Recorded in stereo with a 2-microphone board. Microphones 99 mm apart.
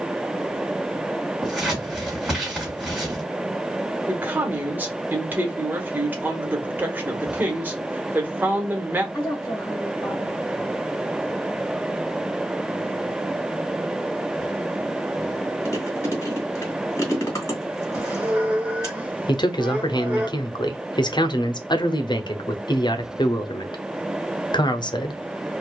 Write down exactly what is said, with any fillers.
The communes, in taking refuge under the protection of the kings, had found the ma- I don't think He took his offered hand mechanically, his countenance utterly vacant with idiotic bewilderment. Karl said,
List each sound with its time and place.
1.4 s scissors: centre (ahead or behind), 2.5 m
4.1 s a man speaking: 20° right (ahead or behind), 1.2 m
9.1 s a woman speaking: 40° left (ahead or behind), 2.0 m
15.7 s chewing: 30° left (ahead or behind), 2.5 m
17.9 s a squeak: 10° right (ahead or behind), 1.0 m
19.3 s a man speaking: 45° left (ahead or behind), 0.6 m